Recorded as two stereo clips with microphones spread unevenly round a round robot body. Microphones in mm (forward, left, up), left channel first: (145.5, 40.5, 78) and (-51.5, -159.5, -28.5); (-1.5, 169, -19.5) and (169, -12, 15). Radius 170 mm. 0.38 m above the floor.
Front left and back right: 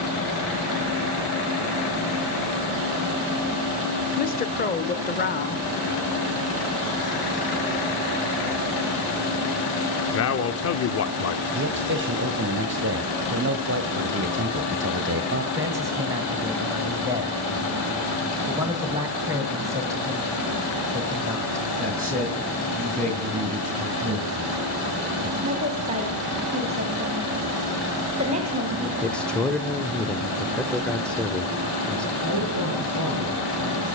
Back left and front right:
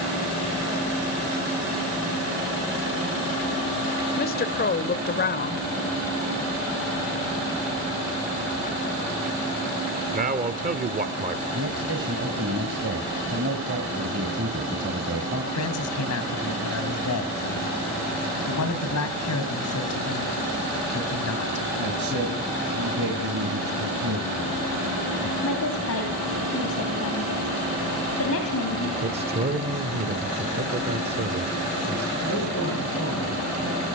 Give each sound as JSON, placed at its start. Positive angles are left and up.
{"t": 4.2, "sound": "a woman speaking", "azimuth_deg": 120, "distance_m": 1.0}
{"t": 10.1, "sound": "a man speaking", "azimuth_deg": 0, "distance_m": 0.9}
{"t": 11.5, "sound": "a man speaking", "azimuth_deg": -105, "distance_m": 1.6}
{"t": 15.5, "sound": "a man speaking", "azimuth_deg": 155, "distance_m": 2.0}
{"t": 21.8, "sound": "a man speaking", "azimuth_deg": -85, "distance_m": 3.0}
{"t": 25.4, "sound": "a woman speaking", "azimuth_deg": 170, "distance_m": 2.0}
{"t": 29.0, "sound": "a man speaking", "azimuth_deg": -75, "distance_m": 1.3}
{"t": 32.2, "sound": "a man speaking", "azimuth_deg": -175, "distance_m": 7.5}